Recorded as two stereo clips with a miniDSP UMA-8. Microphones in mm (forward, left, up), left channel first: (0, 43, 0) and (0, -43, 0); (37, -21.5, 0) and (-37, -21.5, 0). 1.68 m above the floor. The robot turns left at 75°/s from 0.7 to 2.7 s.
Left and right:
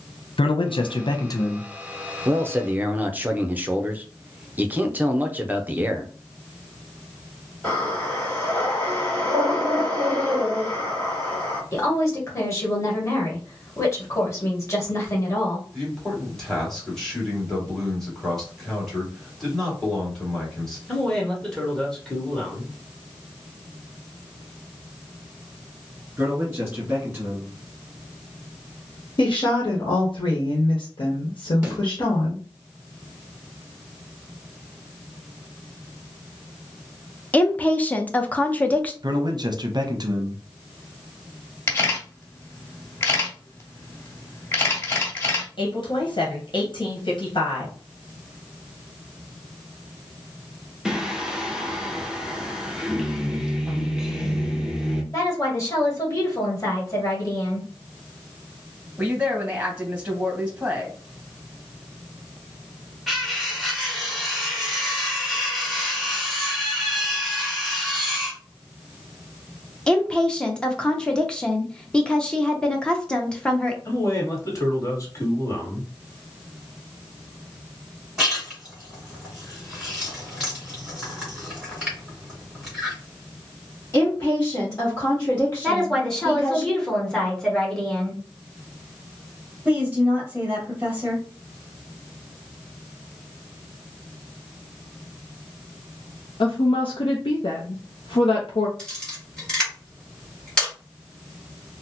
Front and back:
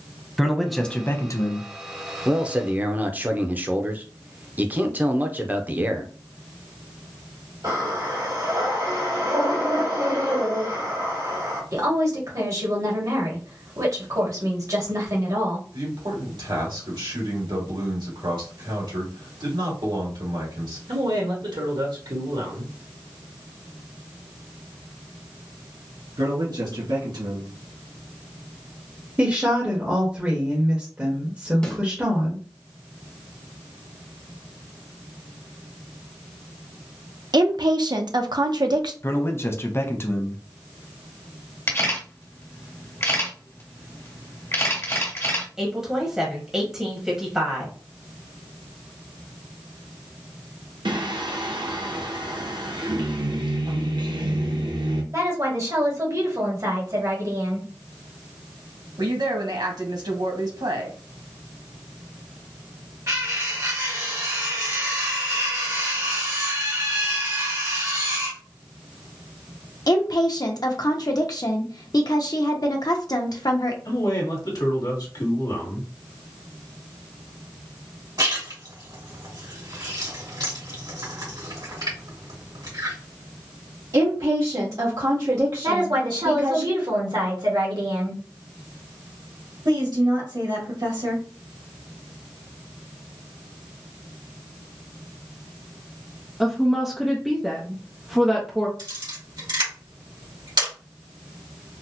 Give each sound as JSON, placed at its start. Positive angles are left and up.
{"t": 0.4, "sound": "a man speaking", "azimuth_deg": 95, "distance_m": 0.6}
{"t": 2.2, "sound": "a man speaking", "azimuth_deg": -105, "distance_m": 0.5}
{"t": 7.6, "sound": "breathing", "azimuth_deg": 160, "distance_m": 2.5}
{"t": 11.7, "sound": "a woman speaking", "azimuth_deg": 145, "distance_m": 1.5}
{"t": 15.7, "sound": "a man speaking", "azimuth_deg": 175, "distance_m": 2.0}
{"t": 20.9, "sound": "a man speaking", "azimuth_deg": 170, "distance_m": 1.6}
{"t": 26.2, "sound": "a man speaking", "azimuth_deg": -165, "distance_m": 1.7}
{"t": 29.2, "sound": "a woman speaking", "azimuth_deg": 115, "distance_m": 1.0}
{"t": 31.6, "sound": "a snare drum", "azimuth_deg": -50, "distance_m": 1.4}
{"t": 37.3, "sound": "a woman speaking", "azimuth_deg": 160, "distance_m": 0.6}
{"t": 39.0, "sound": "a man speaking", "azimuth_deg": -55, "distance_m": 0.6}
{"t": 41.7, "sound": "a camera shutter", "azimuth_deg": 35, "distance_m": 1.8}
{"t": 45.6, "sound": "a woman speaking", "azimuth_deg": 100, "distance_m": 1.2}
{"t": 50.9, "sound": "singing", "azimuth_deg": -175, "distance_m": 0.7}
{"t": 55.1, "sound": "a woman speaking", "azimuth_deg": 140, "distance_m": 1.5}
{"t": 59.0, "sound": "a woman speaking", "azimuth_deg": -165, "distance_m": 1.4}
{"t": 63.1, "sound": "cutlery clinking", "azimuth_deg": 180, "distance_m": 1.3}
{"t": 69.9, "sound": "a woman speaking", "azimuth_deg": 10, "distance_m": 0.8}
{"t": 73.8, "sound": "a man speaking", "azimuth_deg": 35, "distance_m": 1.4}
{"t": 78.2, "sound": "a splash", "azimuth_deg": -175, "distance_m": 2.5}
{"t": 83.9, "sound": "a woman speaking", "azimuth_deg": 155, "distance_m": 1.5}
{"t": 85.6, "sound": "a woman speaking", "azimuth_deg": 170, "distance_m": 1.6}
{"t": 89.7, "sound": "a woman speaking", "azimuth_deg": -165, "distance_m": 2.5}
{"t": 96.4, "sound": "a woman speaking", "azimuth_deg": 95, "distance_m": 0.5}
{"t": 98.8, "sound": "a camera shutter", "azimuth_deg": 170, "distance_m": 1.9}